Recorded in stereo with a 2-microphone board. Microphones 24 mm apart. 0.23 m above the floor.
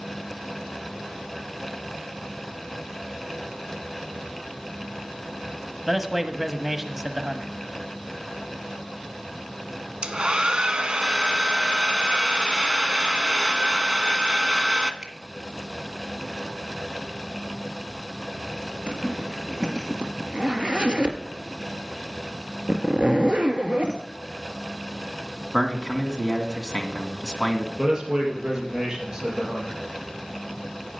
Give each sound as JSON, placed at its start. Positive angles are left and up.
{"t": 5.9, "sound": "a man speaking", "side_deg": -10, "distance_m": 1.0}
{"t": 10.0, "sound": "a hair dryer", "side_deg": -45, "distance_m": 0.7}
{"t": 15.0, "sound": "a finger snap", "side_deg": -40, "distance_m": 2.0}
{"t": 18.9, "sound": "a zipper", "side_deg": -55, "distance_m": 1.2}
{"t": 25.5, "sound": "a man speaking", "side_deg": 30, "distance_m": 2.0}
{"t": 27.8, "sound": "a man speaking", "side_deg": -25, "distance_m": 5.0}